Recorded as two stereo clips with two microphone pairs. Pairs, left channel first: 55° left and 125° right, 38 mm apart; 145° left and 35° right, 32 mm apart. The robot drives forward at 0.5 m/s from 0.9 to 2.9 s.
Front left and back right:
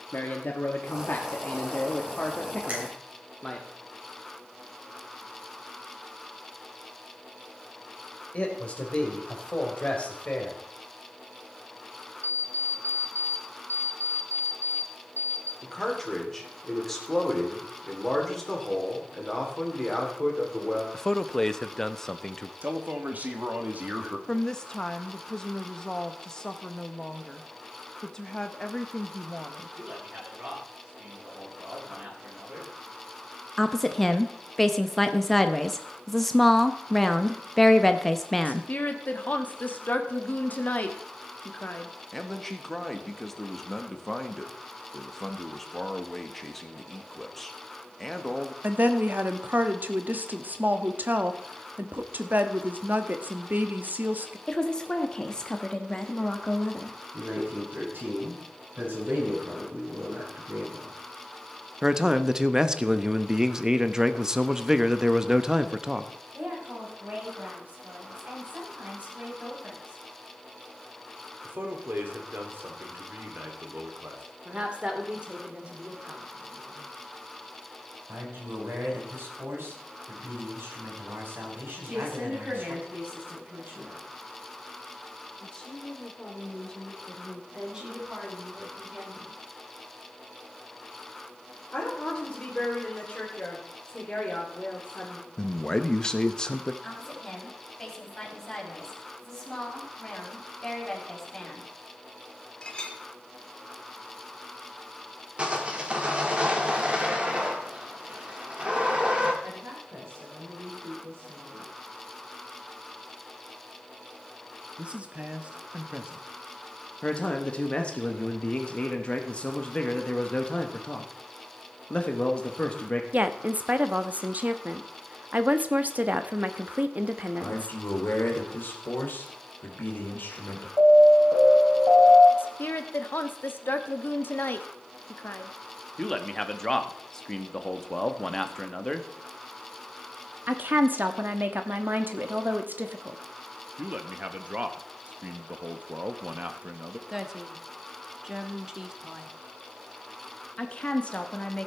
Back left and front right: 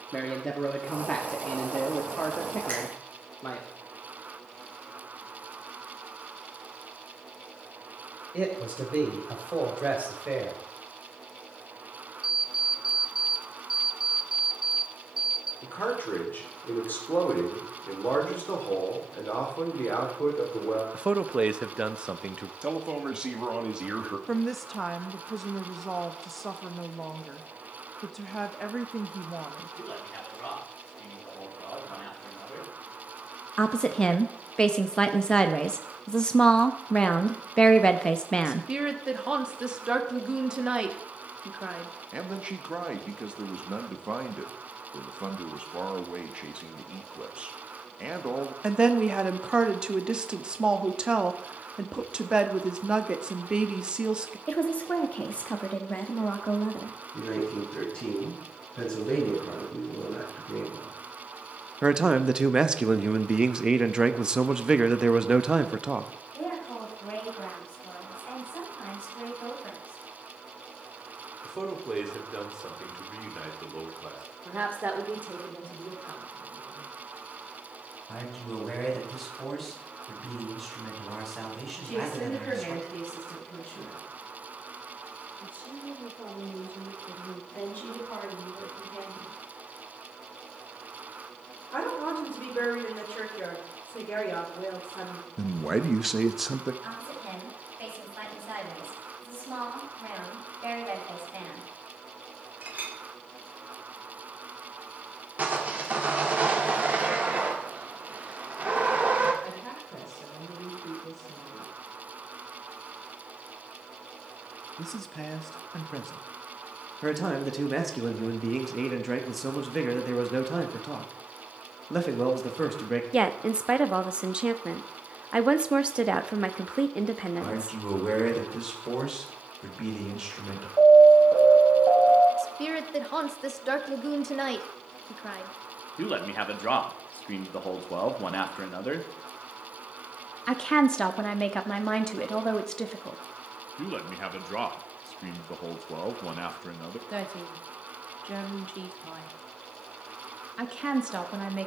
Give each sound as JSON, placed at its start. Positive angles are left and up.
{"t": 0.1, "sound": "a man speaking", "azimuth_deg": 75, "distance_m": 1.2}
{"t": 2.7, "sound": "a finger snap", "azimuth_deg": -175, "distance_m": 5.0}
{"t": 8.3, "sound": "a man speaking", "azimuth_deg": 0, "distance_m": 3.0}
{"t": 12.2, "sound": "an alarm clock", "azimuth_deg": 40, "distance_m": 0.8}
{"t": 15.6, "sound": "a man speaking", "azimuth_deg": 135, "distance_m": 3.0}
{"t": 20.9, "sound": "a man speaking", "azimuth_deg": -10, "distance_m": 0.5}
{"t": 22.6, "sound": "a man speaking", "azimuth_deg": -95, "distance_m": 1.7}
{"t": 24.3, "sound": "a woman speaking", "azimuth_deg": 70, "distance_m": 0.7}
{"t": 29.8, "sound": "a man speaking", "azimuth_deg": 175, "distance_m": 8.0}
{"t": 33.6, "sound": "a woman speaking", "azimuth_deg": 130, "distance_m": 0.7}
{"t": 38.5, "sound": "a woman speaking", "azimuth_deg": 20, "distance_m": 1.3}
{"t": 42.1, "sound": "a man speaking", "azimuth_deg": -25, "distance_m": 1.1}
{"t": 48.6, "sound": "a woman speaking", "azimuth_deg": -100, "distance_m": 1.0}
{"t": 54.5, "sound": "a woman speaking", "azimuth_deg": 120, "distance_m": 1.4}
{"t": 57.1, "sound": "a man speaking", "azimuth_deg": -160, "distance_m": 5.0}
{"t": 61.8, "sound": "a man speaking", "azimuth_deg": -70, "distance_m": 0.6}
{"t": 66.3, "sound": "a woman speaking", "azimuth_deg": -175, "distance_m": 5.0}
{"t": 71.4, "sound": "a man speaking", "azimuth_deg": -110, "distance_m": 2.5}
{"t": 74.5, "sound": "a woman speaking", "azimuth_deg": -70, "distance_m": 2.5}
{"t": 78.1, "sound": "a man speaking", "azimuth_deg": -130, "distance_m": 4.5}
{"t": 81.8, "sound": "a woman speaking", "azimuth_deg": -165, "distance_m": 7.5}
{"t": 85.4, "sound": "a woman speaking", "azimuth_deg": -10, "distance_m": 3.0}
{"t": 87.5, "sound": "a woman speaking", "azimuth_deg": 165, "distance_m": 7.0}
{"t": 91.7, "sound": "a woman speaking", "azimuth_deg": 120, "distance_m": 2.5}
{"t": 95.4, "sound": "a man speaking", "azimuth_deg": 40, "distance_m": 0.7}
{"t": 96.8, "sound": "a woman speaking", "azimuth_deg": -25, "distance_m": 4.5}
{"t": 102.6, "sound": "a clink", "azimuth_deg": -10, "distance_m": 1.5}
{"t": 105.4, "sound": "sawing", "azimuth_deg": -70, "distance_m": 1.9}
{"t": 109.4, "sound": "a woman speaking", "azimuth_deg": -135, "distance_m": 2.5}
{"t": 114.8, "sound": "a man speaking", "azimuth_deg": -150, "distance_m": 0.9}
{"t": 117.0, "sound": "a man speaking", "azimuth_deg": 50, "distance_m": 1.1}
{"t": 123.1, "sound": "a woman speaking", "azimuth_deg": -90, "distance_m": 0.8}
{"t": 127.4, "sound": "a man speaking", "azimuth_deg": 30, "distance_m": 2.0}
{"t": 130.8, "sound": "an alarm", "azimuth_deg": -155, "distance_m": 5.5}
{"t": 132.4, "sound": "a woman speaking", "azimuth_deg": 65, "distance_m": 1.0}
{"t": 136.0, "sound": "a man speaking", "azimuth_deg": 125, "distance_m": 1.0}
{"t": 140.5, "sound": "a woman speaking", "azimuth_deg": -155, "distance_m": 1.0}
{"t": 143.8, "sound": "a man speaking", "azimuth_deg": -150, "distance_m": 0.7}
{"t": 147.1, "sound": "a woman speaking", "azimuth_deg": -55, "distance_m": 1.1}
{"t": 150.6, "sound": "a woman speaking", "azimuth_deg": 15, "distance_m": 1.2}